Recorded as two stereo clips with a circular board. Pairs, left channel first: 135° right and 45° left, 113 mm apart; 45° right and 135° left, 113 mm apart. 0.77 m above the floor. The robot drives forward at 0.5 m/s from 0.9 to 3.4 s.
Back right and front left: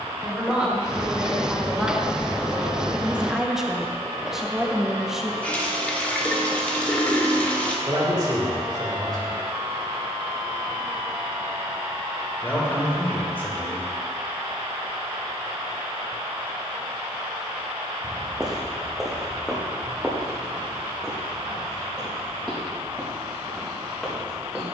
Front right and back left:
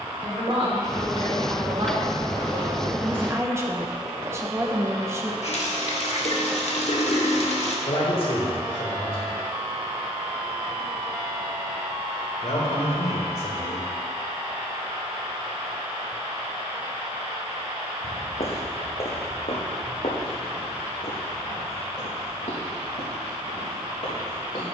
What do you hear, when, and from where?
0.2 s a woman speaking: 125° left, 2.5 m; by 2.9 s 140° left, 3 m
3.0 s a woman speaking: 95° left, 0.8 m; by 5.3 s 125° left, 0.9 m
5.4 s a running tap: 60° right, 1.1 m
7.9 s a man speaking: 10° right, 2 m
12.4 s a man speaking: 65° right, 2 m
18.0 s footsteps: 35° right, 1.6 m; by 24.8 s 55° right, 5 m